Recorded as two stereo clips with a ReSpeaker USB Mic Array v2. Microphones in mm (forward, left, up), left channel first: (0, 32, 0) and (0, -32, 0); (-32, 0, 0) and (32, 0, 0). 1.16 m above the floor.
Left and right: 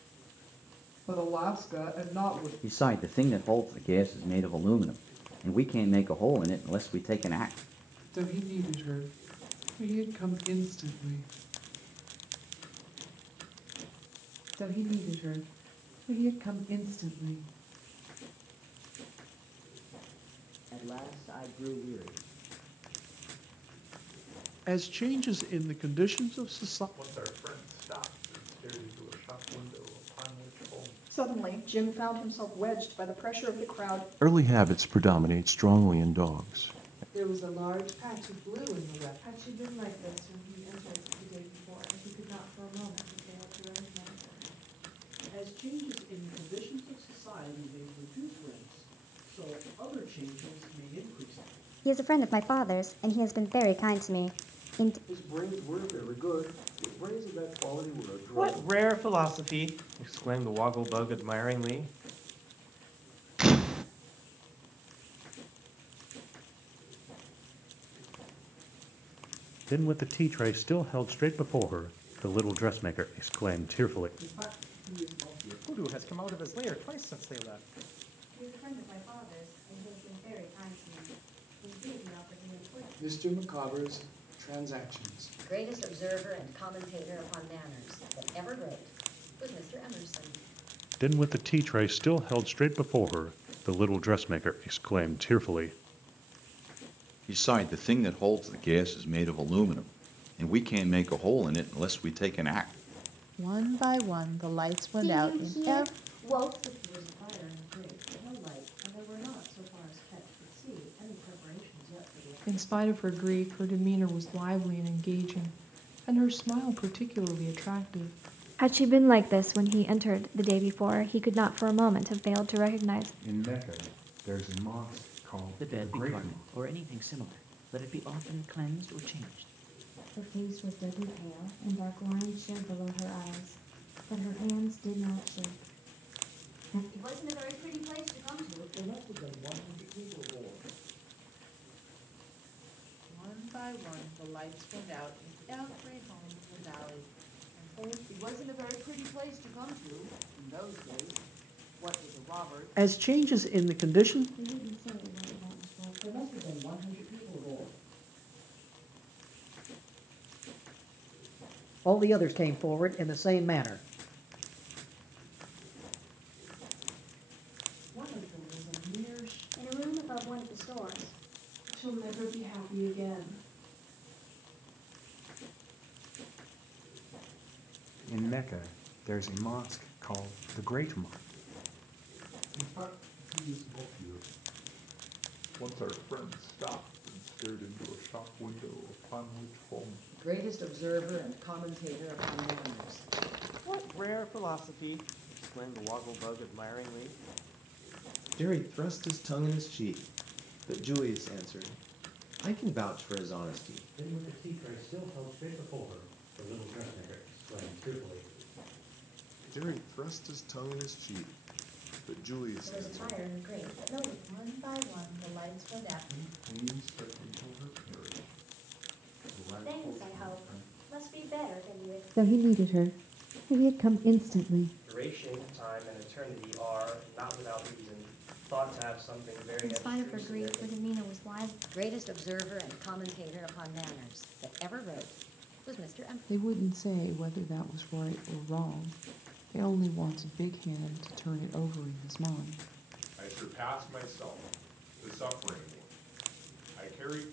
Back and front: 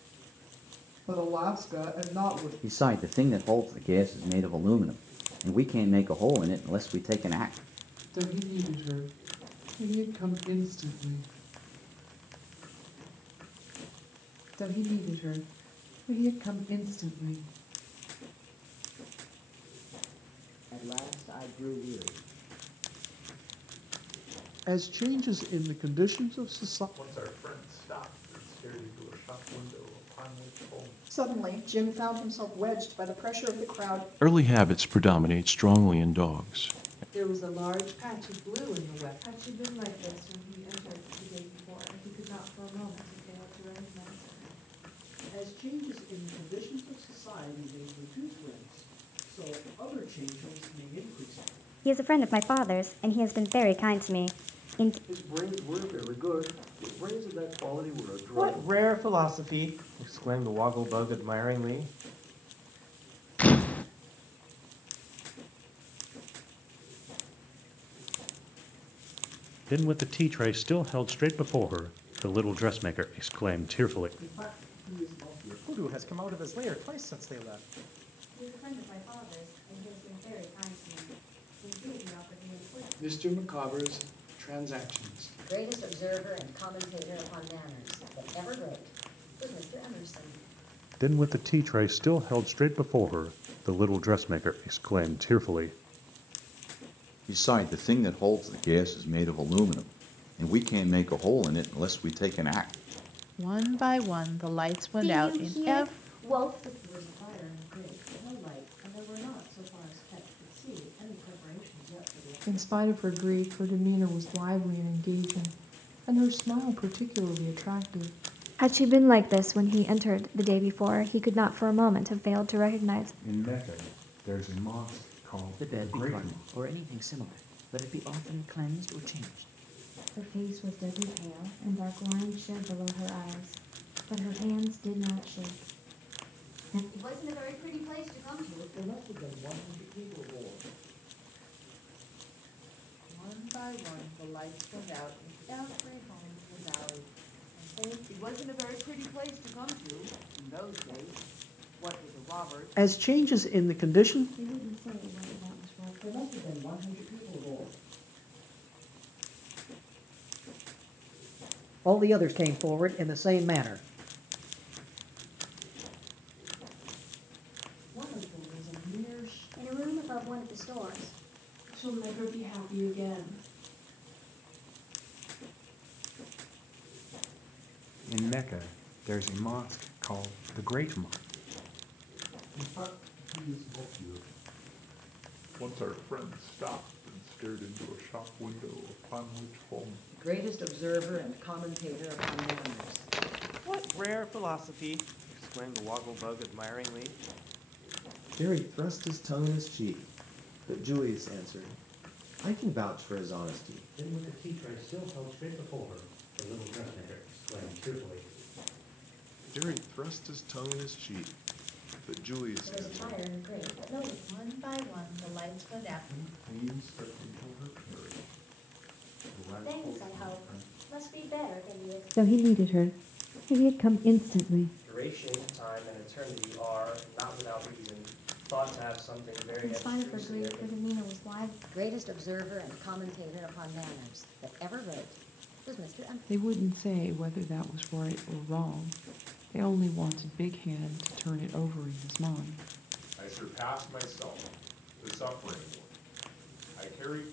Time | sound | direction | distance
1.1 | a woman speaking | 5° left | 2 m
2.6 | a man speaking | 35° left | 0.7 m
8.1 | a woman speaking | 5° right | 2.5 m
14.6 | a woman speaking | 140° right | 2 m
20.7 | a man speaking | 175° left | 1.6 m
24.7 | a man speaking | straight ahead | 0.6 m
27.0 | a man speaking | 145° right | 4.5 m
31.1 | a woman speaking | 30° left | 3 m
34.2 | a man speaking | 95° right | 0.5 m
37.1 | a woman speaking | 100° right | 3.5 m
39.2 | a woman speaking | 130° right | 6 m
45.3 | a man speaking | 145° right | 9.5 m
51.9 | a woman speaking | 120° left | 0.5 m
55.1 | a man speaking | 65° left | 3.5 m
58.4 | a man speaking | 5° right | 1.3 m
63.4 | a camera shutter | 160° right | 0.5 m
69.7 | a man speaking | 100° left | 0.6 m
74.2 | a man speaking | 155° right | 8 m
75.7 | a man speaking | 35° left | 1.3 m
78.3 | a woman speaking | 155° right | 9.5 m
83.0 | a man speaking | 75° right | 3.5 m
85.4 | a woman speaking | 170° right | 6 m
91.0 | a man speaking | 5° left | 0.5 m
97.3 | a man speaking | 175° left | 0.9 m
103.4 | a woman speaking | 80° right | 0.6 m
105.0 | a woman speaking | 70° left | 3.5 m
106.8 | a woman speaking | 130° right | 7.5 m
112.5 | a woman speaking | straight ahead | 1.5 m
118.6 | a woman speaking | 40° right | 0.7 m
123.2 | a man speaking | 160° right | 2 m
125.5 | a man speaking | 30° right | 1.1 m
130.2 | a woman speaking | 65° left | 1.6 m
136.9 | a woman speaking | 140° right | 9.5 m
138.8 | a woman speaking | 120° right | 4 m
143.1 | a woman speaking | 175° right | 3.5 m
148.1 | a woman speaking | 125° right | 2 m
152.8 | a man speaking | 135° right | 0.8 m
154.4 | a woman speaking | 95° left | 2 m
156.0 | a woman speaking | 130° right | 7.5 m
161.8 | a man speaking | 45° left | 0.6 m
167.9 | a woman speaking | 150° right | 6.5 m
169.6 | a woman speaking | 35° left | 3 m
171.7 | a woman speaking | 145° right | 7 m
178.1 | a man speaking | 130° left | 1.1 m
182.6 | a man speaking | 125° right | 8.5 m
185.6 | a man speaking | 70° left | 1.4 m
190.1 | a woman speaking | 70° right | 1.9 m
192.2 | crumpling | 85° right | 0.9 m
193.7 | a man speaking | 90° left | 1.0 m
198.4 | a man speaking | 5° left | 1.0 m
204.0 | a man speaking | 115° right | 4.5 m
209.5 | a man speaking | 105° left | 1.2 m
212.7 | a woman speaking | 165° right | 5 m
214.2 | a woman speaking | 95° right | 4 m
216.1 | a man speaking | 120° right | 6.5 m
219.7 | a woman speaking | 145° right | 5.5 m
222.2 | a woman speaking | 125° right | 0.6 m
224.9 | a man speaking | 155° right | 5.5 m
229.6 | a woman speaking | 170° right | 2.0 m
231.6 | a woman speaking | 10° left | 1.5 m
236.3 | a woman speaking | 110° left | 1.0 m
243.2 | a man speaking | 150° right | 5.5 m